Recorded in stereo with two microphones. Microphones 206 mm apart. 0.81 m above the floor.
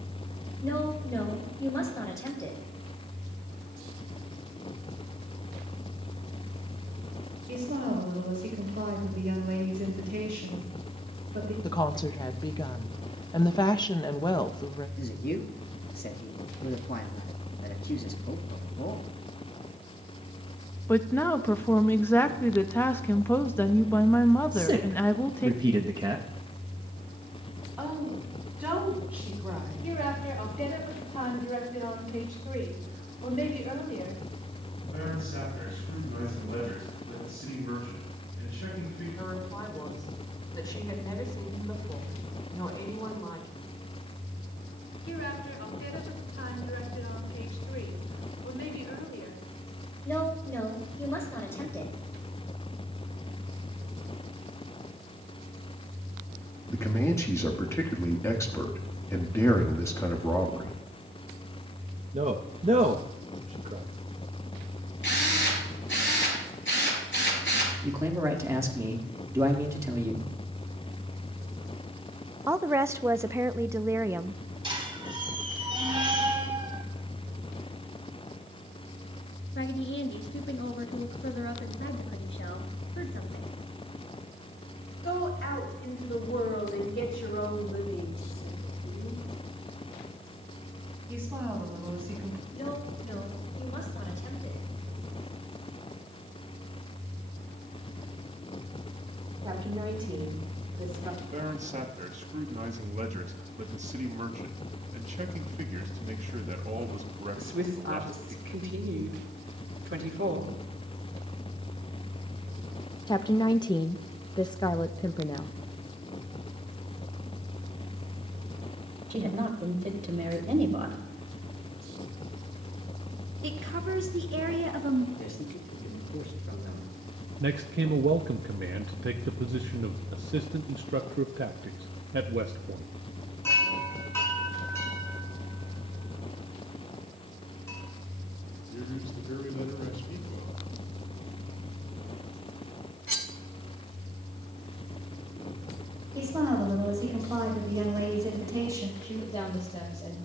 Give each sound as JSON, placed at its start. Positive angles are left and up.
{"t": 0.6, "sound": "a woman speaking", "side_deg": 15, "distance_m": 4.0}
{"t": 7.5, "sound": "a woman speaking", "side_deg": -55, "distance_m": 3.5}
{"t": 11.6, "sound": "a woman speaking", "side_deg": 20, "distance_m": 0.6}
{"t": 15.0, "sound": "a man speaking", "side_deg": 45, "distance_m": 1.3}
{"t": 20.9, "sound": "a woman speaking", "side_deg": 10, "distance_m": 0.7}
{"t": 24.5, "sound": "a man speaking", "side_deg": -20, "distance_m": 0.7}
{"t": 27.8, "sound": "a woman speaking", "side_deg": -5, "distance_m": 6.5}
{"t": 29.8, "sound": "a woman speaking", "side_deg": 35, "distance_m": 4.5}
{"t": 34.8, "sound": "a man speaking", "side_deg": 70, "distance_m": 8.0}
{"t": 39.2, "sound": "a woman speaking", "side_deg": 20, "distance_m": 3.5}
{"t": 45.0, "sound": "a woman speaking", "side_deg": 80, "distance_m": 3.0}
{"t": 50.0, "sound": "a woman speaking", "side_deg": 10, "distance_m": 3.5}
{"t": 56.7, "sound": "a man speaking", "side_deg": 15, "distance_m": 1.3}
{"t": 62.1, "sound": "a man speaking", "side_deg": -30, "distance_m": 0.7}
{"t": 65.0, "sound": "a drill", "side_deg": 60, "distance_m": 7.5}
{"t": 67.8, "sound": "a man speaking", "side_deg": -15, "distance_m": 1.6}
{"t": 72.5, "sound": "a woman speaking", "side_deg": -10, "distance_m": 0.5}
{"t": 74.6, "sound": "a squeak", "side_deg": -25, "distance_m": 1.4}
{"t": 79.5, "sound": "a woman speaking", "side_deg": 60, "distance_m": 1.4}
{"t": 85.0, "sound": "a woman speaking", "side_deg": 65, "distance_m": 4.5}
{"t": 91.1, "sound": "a woman speaking", "side_deg": -10, "distance_m": 4.5}
{"t": 92.5, "sound": "a woman speaking", "side_deg": 35, "distance_m": 6.5}
{"t": 99.4, "sound": "a woman speaking", "side_deg": -25, "distance_m": 3.5}
{"t": 101.2, "sound": "a man speaking", "side_deg": -35, "distance_m": 1.1}
{"t": 107.4, "sound": "a woman speaking", "side_deg": -65, "distance_m": 2.0}
{"t": 113.1, "sound": "a woman speaking", "side_deg": 20, "distance_m": 0.5}
{"t": 119.1, "sound": "a woman speaking", "side_deg": -35, "distance_m": 2.0}
{"t": 123.4, "sound": "a woman speaking", "side_deg": -60, "distance_m": 1.6}
{"t": 125.2, "sound": "a man speaking", "side_deg": 70, "distance_m": 2.5}
{"t": 127.4, "sound": "a man speaking", "side_deg": -60, "distance_m": 0.5}
{"t": 133.4, "sound": "a chime", "side_deg": 10, "distance_m": 6.0}
{"t": 138.6, "sound": "a man speaking", "side_deg": 60, "distance_m": 2.0}
{"t": 143.1, "sound": "cutlery clinking", "side_deg": -80, "distance_m": 1.6}
{"t": 146.2, "sound": "a woman speaking", "side_deg": -15, "distance_m": 4.5}
{"t": 149.0, "sound": "a woman speaking", "side_deg": 25, "distance_m": 4.0}